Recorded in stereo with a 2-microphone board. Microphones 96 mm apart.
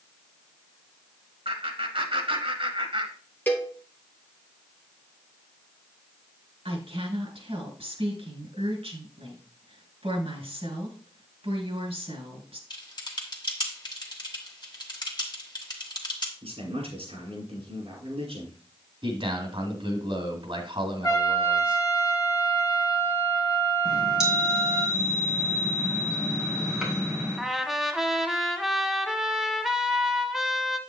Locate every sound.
1.4 s laughter: 70° right (ahead or behind), 2.5 m; by 3.1 s 60° right (ahead or behind), 1.8 m
3.5 s a cowbell: 20° left (ahead or behind), 2 m
6.7 s a woman speaking: 75° right (ahead or behind), 3 m
12.7 s typing on a keyboard: 45° left (ahead or behind), 1.5 m
16.4 s a man speaking: 75° right (ahead or behind), 5.5 m
19.0 s a man speaking: 60° right (ahead or behind), 3 m
21.0 s a trumpet: 35° left (ahead or behind), 4 m
23.9 s a chime: 5° right (ahead or behind), 2.5 m
27.4 s a trumpet: 5° right (ahead or behind), 0.8 m